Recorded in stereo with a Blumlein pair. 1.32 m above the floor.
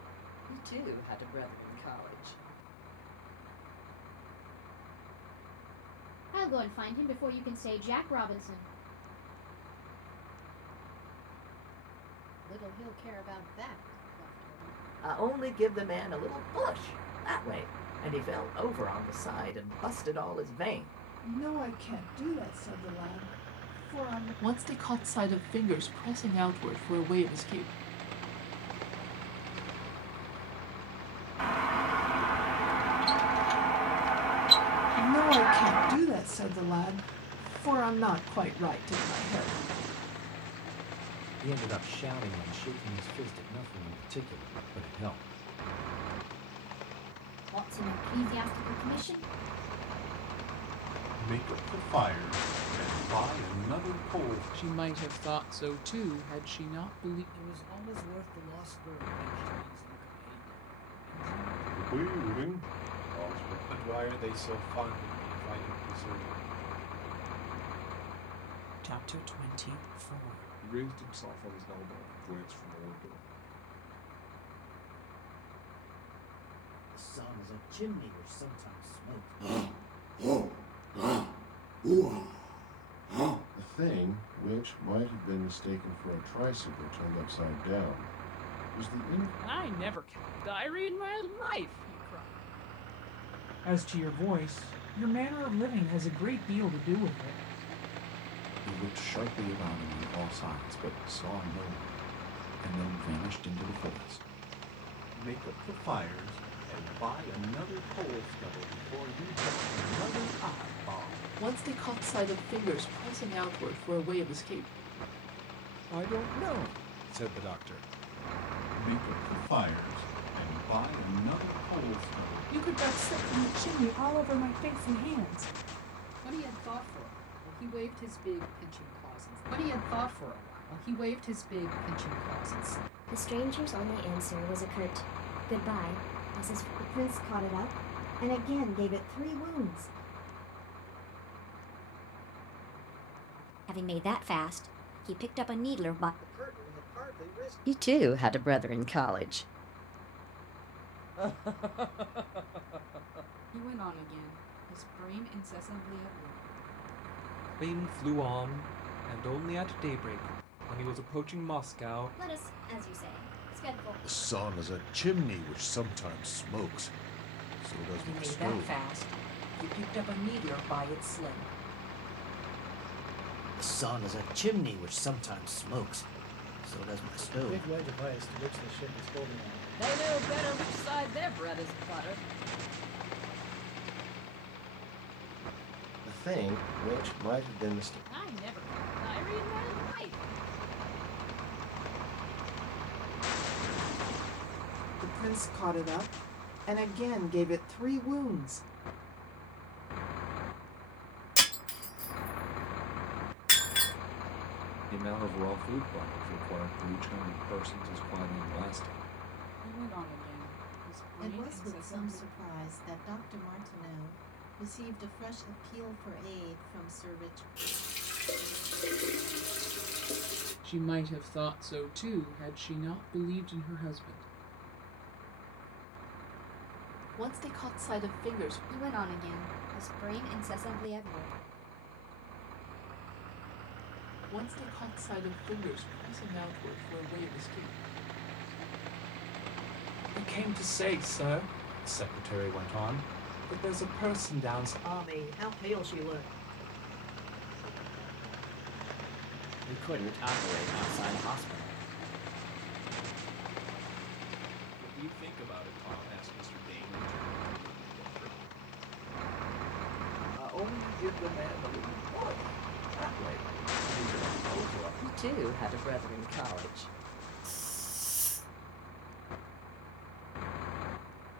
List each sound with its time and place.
0.5 s a woman speaking: 70° left, 0.8 m
6.3 s a woman speaking: 65° left, 0.5 m
12.4 s a woman speaking: 15° right, 3 m
15.0 s a man speaking: straight ahead, 2 m
21.2 s a woman speaking: 15° left, 2 m
24.4 s a woman speaking: 40° right, 1.2 m
31.4 s a doorbell: 5° right, 3 m
35.0 s a woman speaking: 5° left, 1.9 m
41.4 s a man speaking: straight ahead, 2 m
47.5 s a woman speaking: 55° left, 1.4 m
51.2 s a man speaking: straight ahead, 3 m
54.5 s a woman speaking: 30° right, 0.6 m
57.3 s a man speaking: 20° right, 2.5 m
61.8 s a man speaking: 10° left, 2 m
63.7 s a man speaking: 5° right, 2.5 m
68.8 s a woman speaking: 50° right, 0.8 m
70.6 s a man speaking: 35° left, 1.2 m
76.9 s a man speaking: 55° left, 1.3 m
79.4 s a shout: 10° right, 3 m
83.5 s a man speaking: 65° left, 1.5 m
89.4 s a woman speaking: 5° left, 0.6 m
93.7 s a woman speaking: 25° left, 1.0 m
98.7 s a man speaking: 10° right, 1.9 m
105.2 s a man speaking: 10° right, 2.5 m
111.4 s a woman speaking: 15° left, 2 m
115.9 s a man speaking: 20° right, 0.6 m
118.8 s a man speaking: 65° left, 1.5 m
122.5 s a woman speaking: 45° right, 0.9 m
126.2 s a woman speaking: 20° right, 3.5 m
129.5 s a woman speaking: 15° right, 1.7 m
133.1 s a woman speaking: 30° left, 1.3 m
136.8 s a woman speaking: 25° left, 1.3 m
143.7 s a woman speaking: straight ahead, 0.8 m
146.2 s a man speaking: 15° right, 3.5 m
147.7 s a woman speaking: 5° right, 0.5 m
151.2 s laughter: 5° left, 0.7 m
153.5 s a woman speaking: 35° right, 1.4 m
157.6 s a man speaking: 10° right, 1.1 m
162.2 s a woman speaking: 10° left, 2.5 m
164.0 s a man speaking: 15° left, 0.7 m
168.0 s a woman speaking: 10° right, 2 m
173.6 s a man speaking: straight ahead, 1.6 m
177.4 s a man speaking: 15° right, 1.2 m
179.8 s a woman speaking: 5° left, 0.9 m
186.1 s a man speaking: 20° right, 1.6 m
188.1 s a woman speaking: 5° left, 0.9 m
195.0 s a woman speaking: 15° left, 2.0 m
201.4 s breaking glass: 25° left, 2.5 m
204.9 s a man speaking: 35° left, 1.4 m
209.6 s a woman speaking: 25° right, 3 m
211.2 s a woman speaking: 25° left, 2.5 m
217.6 s a running tap: 35° left, 1.5 m
220.6 s a woman speaking: 20° right, 2.5 m
227.2 s a woman speaking: straight ahead, 2 m
228.7 s a woman speaking: 20° right, 1.8 m
234.3 s a woman speaking: 35° left, 1.6 m
240.2 s a man speaking: 20° left, 2 m
244.8 s a man speaking: 5° left, 2 m
249.7 s a man speaking: straight ahead, 1.3 m
254.8 s a man speaking: 5° left, 2.5 m
260.4 s a man speaking: 15° left, 2.5 m
265.0 s a woman speaking: 30° right, 0.9 m
267.4 s a hiss: straight ahead, 3.5 m